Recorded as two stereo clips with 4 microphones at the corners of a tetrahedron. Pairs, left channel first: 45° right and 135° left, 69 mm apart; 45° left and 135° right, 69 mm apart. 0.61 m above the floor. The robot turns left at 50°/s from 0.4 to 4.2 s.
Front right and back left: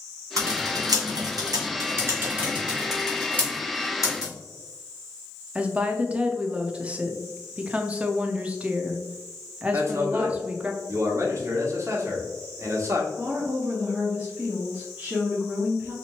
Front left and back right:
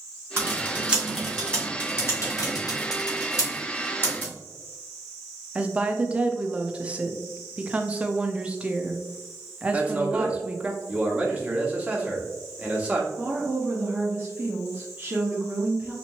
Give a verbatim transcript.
As by the dead we love to sit, become so wonders dear. As That's for no the lost we grab. You are registered as assessor, and as such. Far over the harvest fields shone a growing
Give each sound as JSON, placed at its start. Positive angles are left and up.
{"t": 0.4, "sound": "typing on a keyboard", "azimuth_deg": 175, "distance_m": 1.9}
{"t": 5.5, "sound": "a woman speaking", "azimuth_deg": 175, "distance_m": 0.6}
{"t": 9.7, "sound": "a man speaking", "azimuth_deg": 160, "distance_m": 1.3}
{"t": 13.2, "sound": "a woman speaking", "azimuth_deg": -175, "distance_m": 1.1}